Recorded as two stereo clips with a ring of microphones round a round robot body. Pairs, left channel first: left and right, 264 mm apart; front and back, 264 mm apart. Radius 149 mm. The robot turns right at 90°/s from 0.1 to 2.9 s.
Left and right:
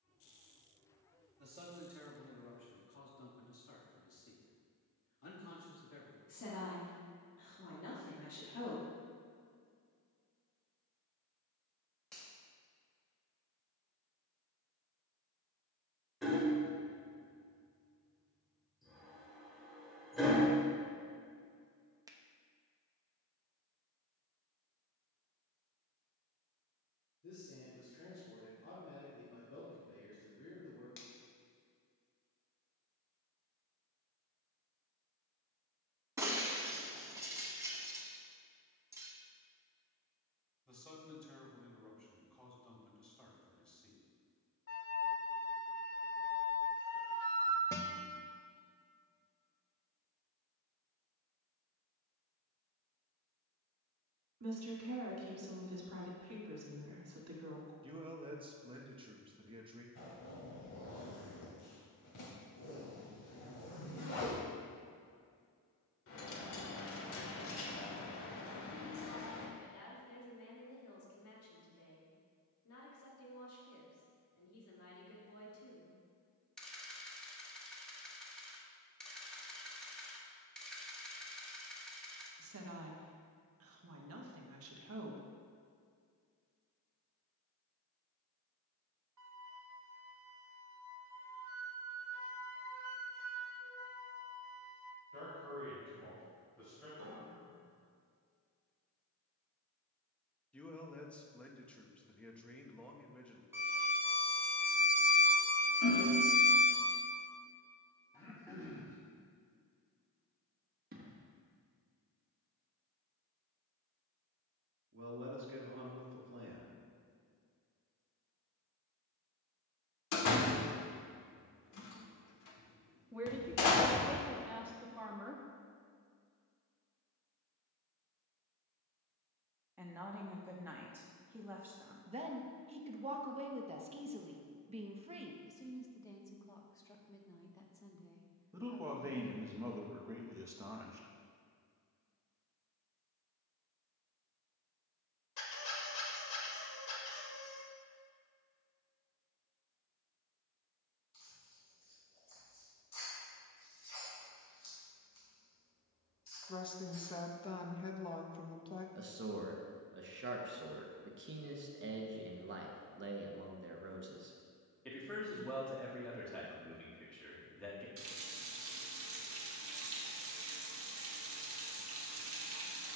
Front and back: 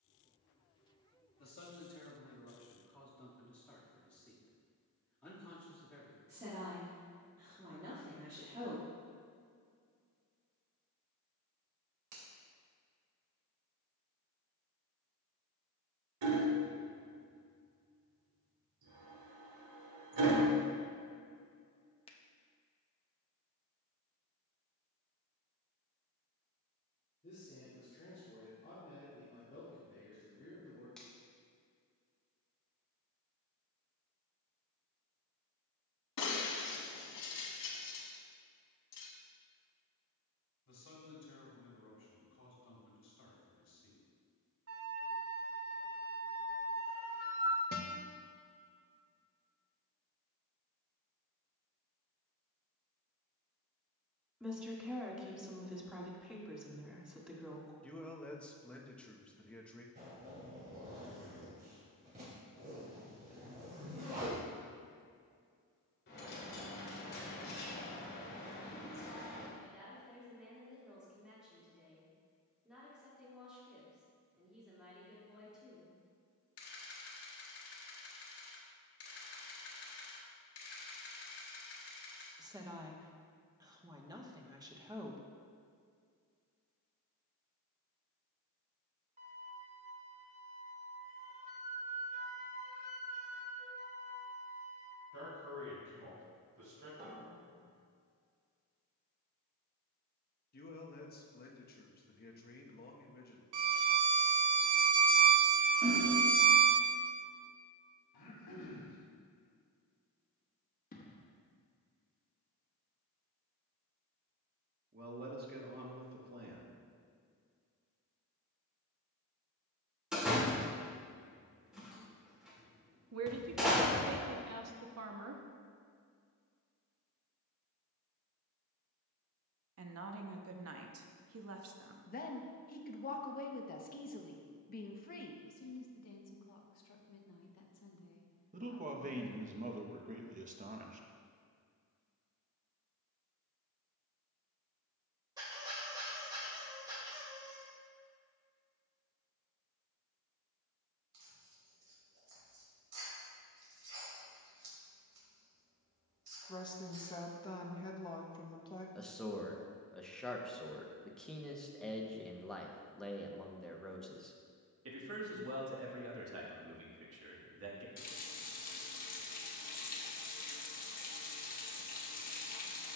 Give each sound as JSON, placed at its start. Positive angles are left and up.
{"t": 1.4, "sound": "a man speaking", "azimuth_deg": -50, "distance_m": 1.7}
{"t": 6.3, "sound": "a woman speaking", "azimuth_deg": 115, "distance_m": 1.8}
{"t": 12.1, "sound": "a finger snap", "azimuth_deg": 180, "distance_m": 2.5}
{"t": 16.2, "sound": "hammering", "azimuth_deg": 180, "distance_m": 1.0}
{"t": 22.1, "sound": "a finger snap", "azimuth_deg": -30, "distance_m": 0.9}
{"t": 27.2, "sound": "a man speaking", "azimuth_deg": 60, "distance_m": 2.5}
{"t": 31.0, "sound": "a finger snap", "azimuth_deg": 85, "distance_m": 1.2}
{"t": 36.2, "sound": "breaking glass", "azimuth_deg": -10, "distance_m": 1.2}
{"t": 40.7, "sound": "a man speaking", "azimuth_deg": 5, "distance_m": 2.5}
{"t": 44.7, "sound": "a flute", "azimuth_deg": 140, "distance_m": 1.1}
{"t": 47.7, "sound": "a guitar", "azimuth_deg": 20, "distance_m": 0.5}
{"t": 54.4, "sound": "a woman speaking", "azimuth_deg": -95, "distance_m": 2.0}
{"t": 57.8, "sound": "a man speaking", "azimuth_deg": -75, "distance_m": 0.8}
{"t": 60.0, "sound": "a zipper", "azimuth_deg": 115, "distance_m": 3.0}
{"t": 66.1, "sound": "a dropped coin", "azimuth_deg": 55, "distance_m": 1.5}
{"t": 69.6, "sound": "a woman speaking", "azimuth_deg": 95, "distance_m": 1.9}
{"t": 76.6, "sound": "a camera shutter", "azimuth_deg": 5, "distance_m": 1.9}
{"t": 82.4, "sound": "a woman speaking", "azimuth_deg": -105, "distance_m": 1.1}
{"t": 89.2, "sound": "a flute", "azimuth_deg": -115, "distance_m": 1.0}
{"t": 95.1, "sound": "a man speaking", "azimuth_deg": 175, "distance_m": 3.0}
{"t": 97.0, "sound": "a piano", "azimuth_deg": -130, "distance_m": 1.9}
{"t": 100.5, "sound": "a man speaking", "azimuth_deg": 10, "distance_m": 1.0}
{"t": 103.5, "sound": "a violin", "azimuth_deg": -170, "distance_m": 0.6}
{"t": 105.8, "sound": "hammering", "azimuth_deg": 100, "distance_m": 1.5}
{"t": 108.1, "sound": "throat clearing", "azimuth_deg": 10, "distance_m": 2.5}
{"t": 110.9, "sound": "an explosion", "azimuth_deg": -45, "distance_m": 1.2}
{"t": 114.9, "sound": "a man speaking", "azimuth_deg": -130, "distance_m": 1.6}
{"t": 120.1, "sound": "a door slam", "azimuth_deg": 90, "distance_m": 1.3}
{"t": 123.1, "sound": "a woman speaking", "azimuth_deg": -170, "distance_m": 0.9}
{"t": 129.8, "sound": "a woman speaking", "azimuth_deg": -170, "distance_m": 0.9}
{"t": 132.1, "sound": "a woman speaking", "azimuth_deg": -35, "distance_m": 0.9}
{"t": 135.5, "sound": "a woman speaking", "azimuth_deg": 15, "distance_m": 1.2}
{"t": 138.5, "sound": "a man speaking", "azimuth_deg": -160, "distance_m": 0.8}
{"t": 145.4, "sound": "a squeak", "azimuth_deg": 105, "distance_m": 1.7}
{"t": 151.1, "sound": "tearing paper", "azimuth_deg": 160, "distance_m": 3.0}
{"t": 156.5, "sound": "a woman speaking", "azimuth_deg": 50, "distance_m": 0.8}
{"t": 158.9, "sound": "a man speaking", "azimuth_deg": -85, "distance_m": 0.9}
{"t": 164.8, "sound": "a man speaking", "azimuth_deg": 175, "distance_m": 1.5}
{"t": 168.0, "sound": "a running tap", "azimuth_deg": -55, "distance_m": 1.2}